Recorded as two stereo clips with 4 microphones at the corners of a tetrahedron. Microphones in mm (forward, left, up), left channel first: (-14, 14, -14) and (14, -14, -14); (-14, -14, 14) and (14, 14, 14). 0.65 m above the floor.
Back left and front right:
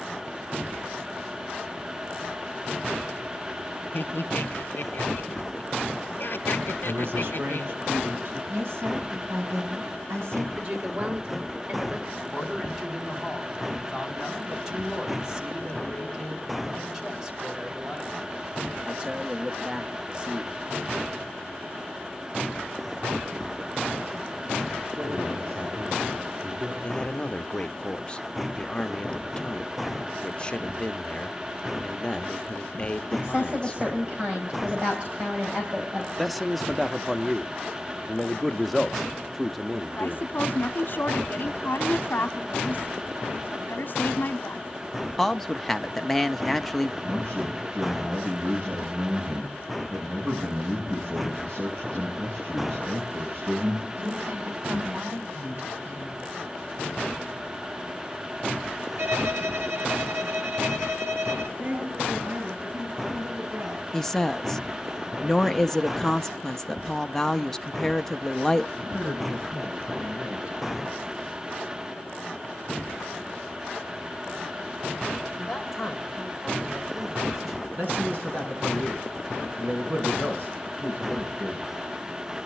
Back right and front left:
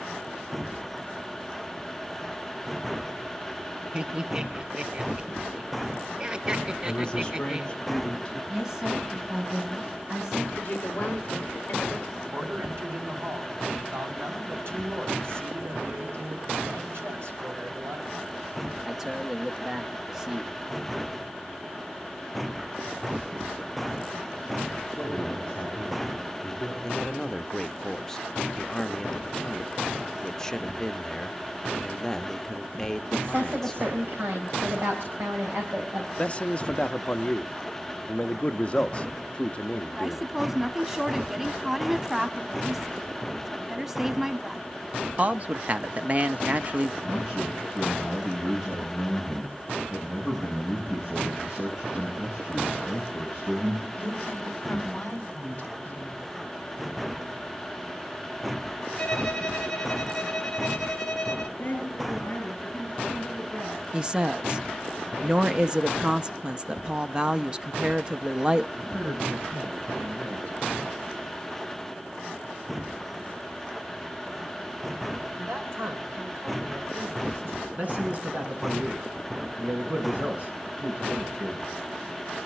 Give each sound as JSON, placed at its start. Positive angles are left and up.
{"t": 3.9, "sound": "laughter", "azimuth_deg": 105, "distance_m": 2.5}
{"t": 6.8, "sound": "a man speaking", "azimuth_deg": -70, "distance_m": 2.0}
{"t": 8.5, "sound": "a woman speaking", "azimuth_deg": -35, "distance_m": 4.0}
{"t": 10.5, "sound": "a woman speaking", "azimuth_deg": -90, "distance_m": 2.0}
{"t": 12.1, "sound": "a man speaking", "azimuth_deg": 30, "distance_m": 5.0}
{"t": 18.9, "sound": "a man speaking", "azimuth_deg": -15, "distance_m": 1.0}
{"t": 25.0, "sound": "a man speaking", "azimuth_deg": -65, "distance_m": 6.0}
{"t": 26.8, "sound": "a man speaking", "azimuth_deg": 165, "distance_m": 0.8}
{"t": 33.1, "sound": "a woman speaking", "azimuth_deg": 15, "distance_m": 3.5}
{"t": 36.2, "sound": "a man speaking", "azimuth_deg": -135, "distance_m": 0.7}
{"t": 39.9, "sound": "a woman speaking", "azimuth_deg": 120, "distance_m": 1.5}
{"t": 45.2, "sound": "a man speaking", "azimuth_deg": 50, "distance_m": 0.6}
{"t": 47.0, "sound": "a man speaking", "azimuth_deg": -40, "distance_m": 7.0}
{"t": 54.0, "sound": "a woman speaking", "azimuth_deg": -75, "distance_m": 4.0}
{"t": 59.0, "sound": "a violin", "azimuth_deg": -65, "distance_m": 2.5}
{"t": 61.6, "sound": "a woman speaking", "azimuth_deg": -95, "distance_m": 6.0}
{"t": 63.9, "sound": "a woman speaking", "azimuth_deg": 75, "distance_m": 0.5}
{"t": 68.8, "sound": "a man speaking", "azimuth_deg": 20, "distance_m": 8.0}
{"t": 75.4, "sound": "a man speaking", "azimuth_deg": 40, "distance_m": 3.0}
{"t": 77.8, "sound": "a man speaking", "azimuth_deg": -10, "distance_m": 6.0}